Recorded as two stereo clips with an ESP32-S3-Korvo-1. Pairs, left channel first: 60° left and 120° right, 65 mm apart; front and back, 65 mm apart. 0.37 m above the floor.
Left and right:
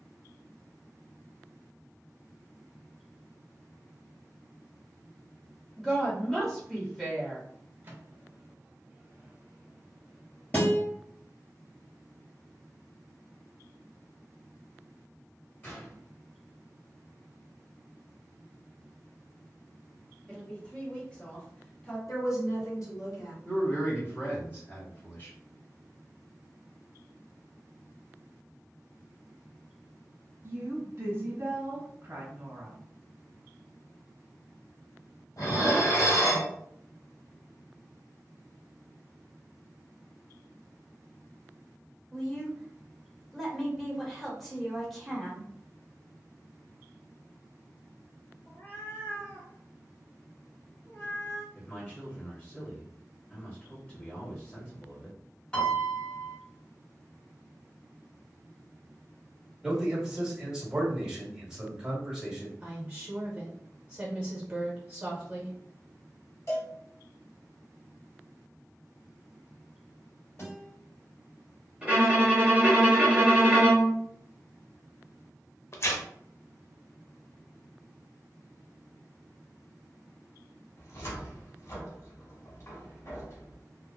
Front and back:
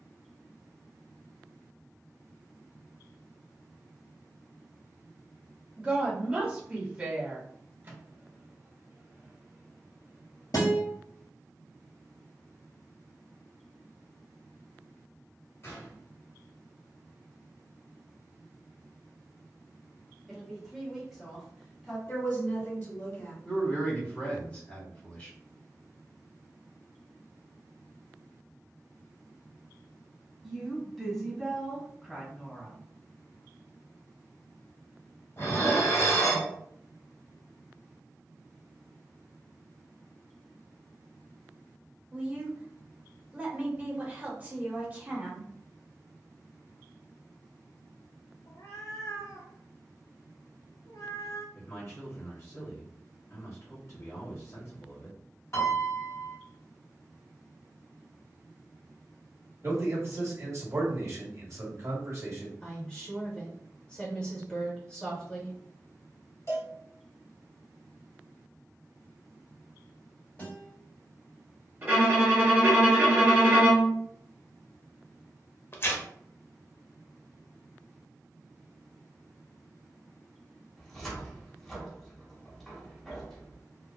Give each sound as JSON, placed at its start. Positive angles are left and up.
{"t": 5.8, "sound": "a woman speaking", "azimuth_deg": 140, "distance_m": 1.0}
{"t": 7.8, "sound": "a microwave", "azimuth_deg": -160, "distance_m": 0.8}
{"t": 10.5, "sound": "a guitar", "azimuth_deg": 0, "distance_m": 1.3}
{"t": 15.6, "sound": "a gunshot", "azimuth_deg": 15, "distance_m": 1.8}
{"t": 20.3, "sound": "a woman speaking", "azimuth_deg": 100, "distance_m": 1.3}
{"t": 22.1, "sound": "a woman speaking", "azimuth_deg": 35, "distance_m": 2.0}
{"t": 23.4, "sound": "a man speaking", "azimuth_deg": 45, "distance_m": 1.4}
{"t": 30.4, "sound": "a woman speaking", "azimuth_deg": -95, "distance_m": 1.0}
{"t": 35.4, "sound": "dishes clattering", "azimuth_deg": 40, "distance_m": 1.9}
{"t": 42.1, "sound": "a woman speaking", "azimuth_deg": 150, "distance_m": 1.3}
{"t": 48.5, "sound": "a cat meowing", "azimuth_deg": 5, "distance_m": 0.8}
{"t": 51.5, "sound": "a man speaking", "azimuth_deg": 0, "distance_m": 1.2}
{"t": 55.5, "sound": "a piano", "azimuth_deg": 0, "distance_m": 1.9}
{"t": 59.6, "sound": "a man speaking", "azimuth_deg": 165, "distance_m": 1.5}
{"t": 62.6, "sound": "a woman speaking", "azimuth_deg": -60, "distance_m": 0.9}
{"t": 66.5, "sound": "a cowbell", "azimuth_deg": 30, "distance_m": 1.6}
{"t": 70.4, "sound": "a guitar", "azimuth_deg": 45, "distance_m": 1.9}
{"t": 71.8, "sound": "a violin", "azimuth_deg": -175, "distance_m": 1.5}
{"t": 75.7, "sound": "tearing paper", "azimuth_deg": 35, "distance_m": 0.5}
{"t": 80.8, "sound": "a cupboard door", "azimuth_deg": 80, "distance_m": 0.9}